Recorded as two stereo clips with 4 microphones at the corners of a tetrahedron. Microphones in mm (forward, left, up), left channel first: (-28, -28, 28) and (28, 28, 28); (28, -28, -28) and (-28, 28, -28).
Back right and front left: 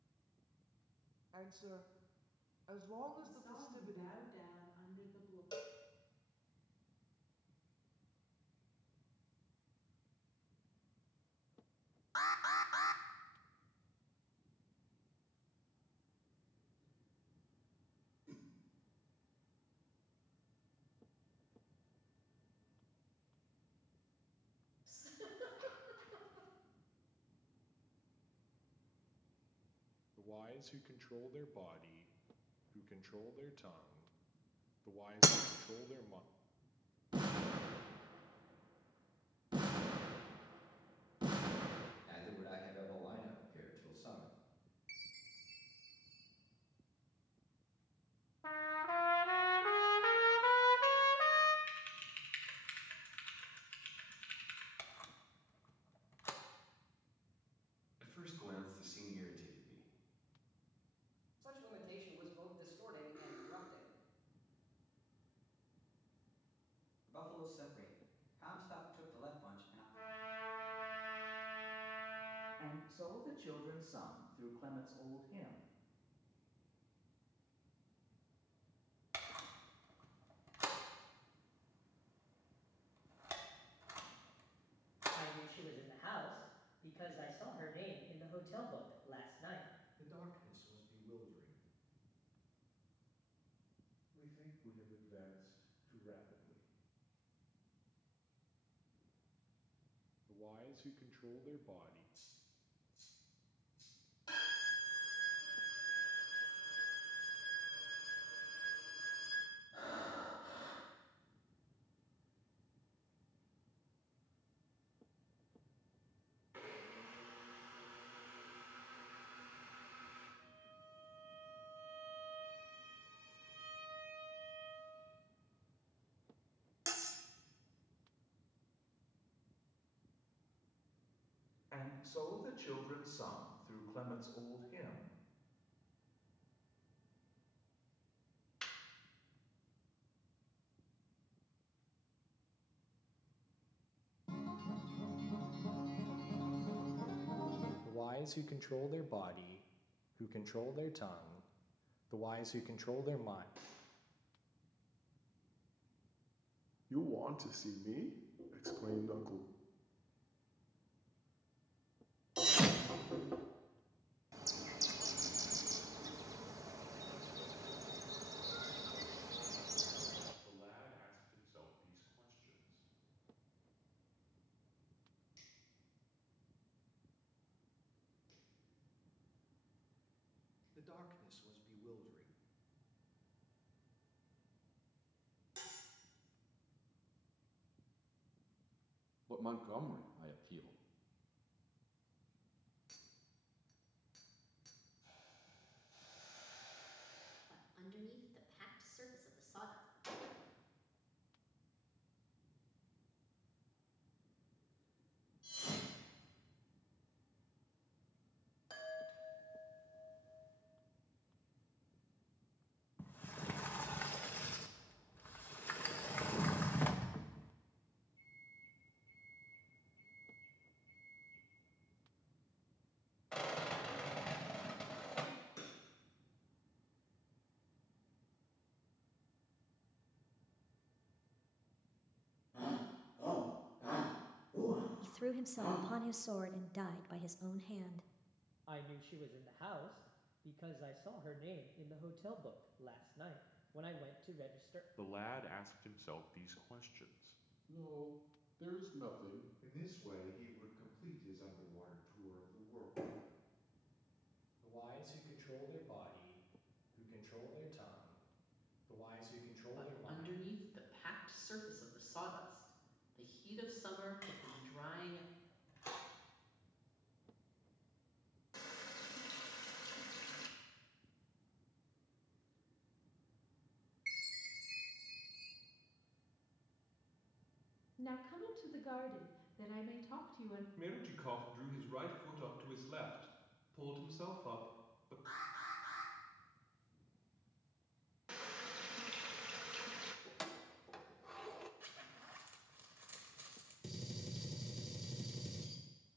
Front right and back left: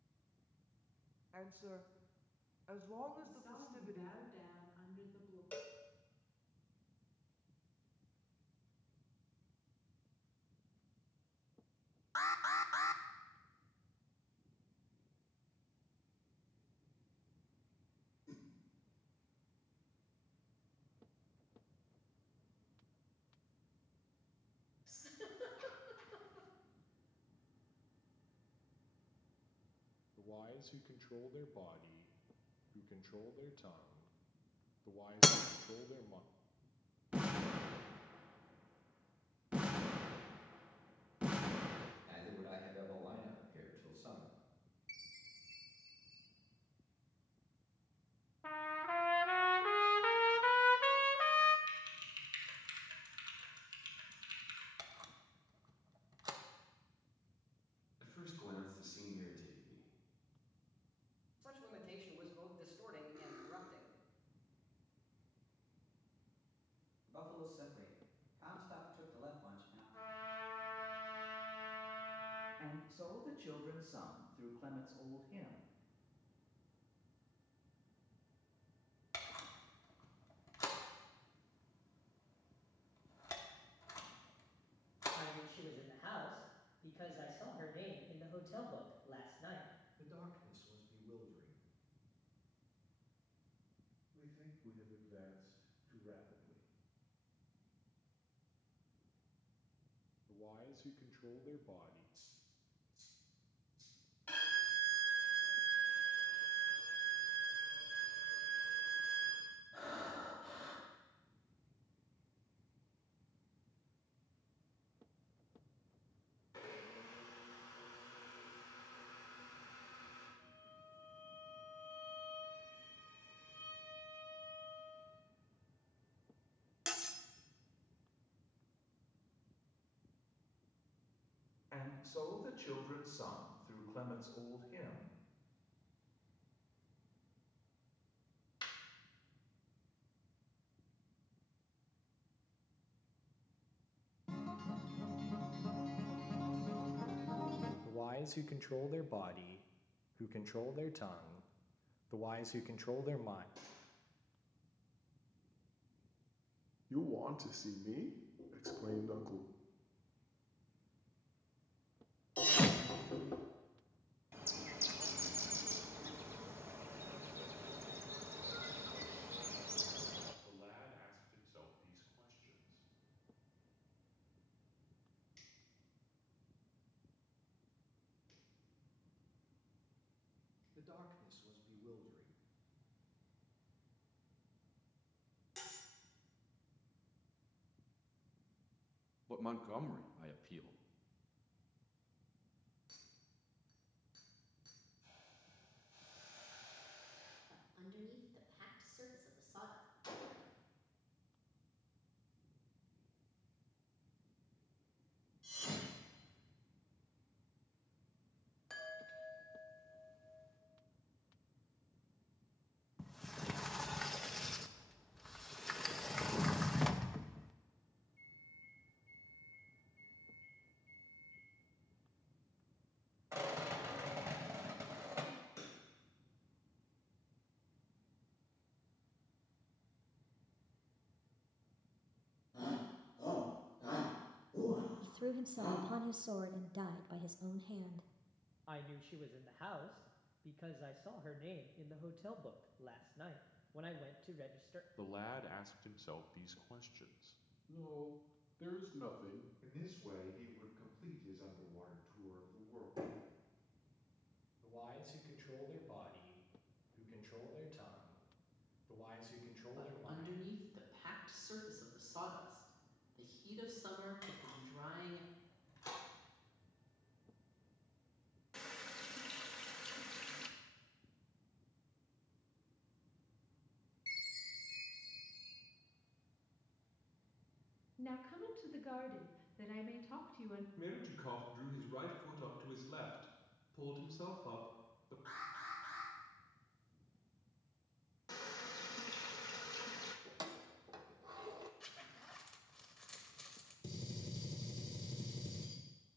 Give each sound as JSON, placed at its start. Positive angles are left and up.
{"t": 1.3, "sound": "a woman speaking", "azimuth_deg": 70, "distance_m": 0.9}
{"t": 3.2, "sound": "a woman speaking", "azimuth_deg": -110, "distance_m": 3.5}
{"t": 5.5, "sound": "a cowbell", "azimuth_deg": -115, "distance_m": 1.0}
{"t": 12.2, "sound": "an alarm", "azimuth_deg": -95, "distance_m": 0.5}
{"t": 18.3, "sound": "a whoosh", "azimuth_deg": -15, "distance_m": 1.4}
{"t": 24.9, "sound": "a giggle", "azimuth_deg": 35, "distance_m": 3.0}
{"t": 30.2, "sound": "a man speaking", "azimuth_deg": -45, "distance_m": 0.7}
{"t": 35.2, "sound": "breaking glass", "azimuth_deg": 40, "distance_m": 0.6}
{"t": 37.1, "sound": "an explosion", "azimuth_deg": 60, "distance_m": 1.1}
{"t": 42.0, "sound": "a man speaking", "azimuth_deg": -170, "distance_m": 4.0}
{"t": 44.9, "sound": "a chime", "azimuth_deg": 95, "distance_m": 1.1}
{"t": 48.4, "sound": "a trumpet", "azimuth_deg": -115, "distance_m": 0.7}
{"t": 51.7, "sound": "typing on a keyboard", "azimuth_deg": 155, "distance_m": 1.4}
{"t": 54.8, "sound": "a camera shutter", "azimuth_deg": 165, "distance_m": 0.7}
{"t": 58.0, "sound": "a man speaking", "azimuth_deg": -35, "distance_m": 4.5}
{"t": 61.4, "sound": "a man speaking", "azimuth_deg": 60, "distance_m": 3.5}
{"t": 63.1, "sound": "cutlery clinking", "azimuth_deg": 160, "distance_m": 2.0}
{"t": 67.1, "sound": "a man speaking", "azimuth_deg": 175, "distance_m": 6.0}
{"t": 69.9, "sound": "a trumpet", "azimuth_deg": -90, "distance_m": 3.5}
{"t": 72.6, "sound": "a man speaking", "azimuth_deg": 75, "distance_m": 1.7}
{"t": 79.1, "sound": "a camera shutter", "azimuth_deg": -5, "distance_m": 1.2}
{"t": 85.1, "sound": "a woman speaking", "azimuth_deg": -90, "distance_m": 5.0}
{"t": 90.0, "sound": "a man speaking", "azimuth_deg": 90, "distance_m": 4.0}
{"t": 94.1, "sound": "a man speaking", "azimuth_deg": 180, "distance_m": 6.0}
{"t": 100.3, "sound": "a man speaking", "azimuth_deg": -25, "distance_m": 0.7}
{"t": 102.1, "sound": "a dropped coin", "azimuth_deg": 170, "distance_m": 4.5}
{"t": 104.3, "sound": "a violin", "azimuth_deg": -115, "distance_m": 5.0}
{"t": 109.7, "sound": "breathing", "azimuth_deg": -135, "distance_m": 4.0}
{"t": 116.5, "sound": "a blender", "azimuth_deg": -20, "distance_m": 2.5}
{"t": 120.4, "sound": "a violin", "azimuth_deg": 15, "distance_m": 2.5}
{"t": 126.9, "sound": "cutlery clinking", "azimuth_deg": 55, "distance_m": 0.6}
{"t": 131.7, "sound": "a man speaking", "azimuth_deg": -95, "distance_m": 2.5}
{"t": 138.6, "sound": "laughter", "azimuth_deg": -55, "distance_m": 1.6}
{"t": 144.3, "sound": "a guitar", "azimuth_deg": -125, "distance_m": 1.0}
{"t": 147.8, "sound": "a man speaking", "azimuth_deg": -100, "distance_m": 0.5}
{"t": 153.6, "sound": "a gunshot", "azimuth_deg": 110, "distance_m": 4.0}
{"t": 156.9, "sound": "a man speaking", "azimuth_deg": 95, "distance_m": 0.8}
{"t": 158.4, "sound": "knocking", "azimuth_deg": -20, "distance_m": 1.1}
{"t": 162.4, "sound": "a thud", "azimuth_deg": -20, "distance_m": 0.6}
{"t": 164.3, "sound": "a bird", "azimuth_deg": 80, "distance_m": 0.5}
{"t": 170.4, "sound": "a man speaking", "azimuth_deg": 95, "distance_m": 3.5}
{"t": 175.4, "sound": "a finger snap", "azimuth_deg": -125, "distance_m": 5.0}
{"t": 180.8, "sound": "a man speaking", "azimuth_deg": 140, "distance_m": 1.8}
{"t": 185.6, "sound": "cutlery clinking", "azimuth_deg": 40, "distance_m": 1.9}
{"t": 189.3, "sound": "a man speaking", "azimuth_deg": 50, "distance_m": 0.8}
{"t": 192.9, "sound": "a clink", "azimuth_deg": 135, "distance_m": 1.5}
{"t": 195.0, "sound": "a hiss", "azimuth_deg": -170, "distance_m": 6.0}
{"t": 197.5, "sound": "a woman speaking", "azimuth_deg": 140, "distance_m": 2.0}
{"t": 200.0, "sound": "a gunshot", "azimuth_deg": -50, "distance_m": 1.1}
{"t": 205.4, "sound": "a thud", "azimuth_deg": -130, "distance_m": 5.5}
{"t": 208.7, "sound": "a chime", "azimuth_deg": -130, "distance_m": 1.7}
{"t": 213.0, "sound": "a sliding door", "azimuth_deg": -125, "distance_m": 0.5}
{"t": 218.2, "sound": "a microwave", "azimuth_deg": -120, "distance_m": 5.0}
{"t": 223.3, "sound": "a rattle", "azimuth_deg": 155, "distance_m": 1.3}
{"t": 225.6, "sound": "breaking glass", "azimuth_deg": -95, "distance_m": 5.5}
{"t": 232.5, "sound": "a shout", "azimuth_deg": -75, "distance_m": 5.0}
{"t": 235.0, "sound": "a woman speaking", "azimuth_deg": 130, "distance_m": 0.6}
{"t": 238.7, "sound": "a woman speaking", "azimuth_deg": 60, "distance_m": 0.5}
{"t": 245.0, "sound": "a man speaking", "azimuth_deg": -80, "distance_m": 0.6}
{"t": 247.7, "sound": "a man speaking", "azimuth_deg": 15, "distance_m": 1.5}
{"t": 249.6, "sound": "a man speaking", "azimuth_deg": -145, "distance_m": 4.0}
{"t": 253.0, "sound": "knocking", "azimuth_deg": 140, "distance_m": 3.5}
{"t": 254.6, "sound": "a man speaking", "azimuth_deg": -120, "distance_m": 3.5}
{"t": 259.8, "sound": "a woman speaking", "azimuth_deg": 155, "distance_m": 3.0}
{"t": 264.2, "sound": "a camera shutter", "azimuth_deg": -85, "distance_m": 3.0}
{"t": 268.5, "sound": "a running tap", "azimuth_deg": -125, "distance_m": 0.9}
{"t": 274.1, "sound": "a chime", "azimuth_deg": -40, "distance_m": 3.5}
{"t": 278.0, "sound": "a woman speaking", "azimuth_deg": -115, "distance_m": 1.6}
{"t": 280.8, "sound": "a man speaking", "azimuth_deg": -30, "distance_m": 3.0}
{"t": 285.2, "sound": "an alarm", "azimuth_deg": -110, "distance_m": 4.0}
{"t": 288.3, "sound": "a running tap", "azimuth_deg": -30, "distance_m": 0.8}
{"t": 290.2, "sound": "keys jangling", "azimuth_deg": 140, "distance_m": 0.7}
{"t": 291.8, "sound": "a zipper", "azimuth_deg": 30, "distance_m": 1.1}
{"t": 293.8, "sound": "a gunshot", "azimuth_deg": -40, "distance_m": 1.7}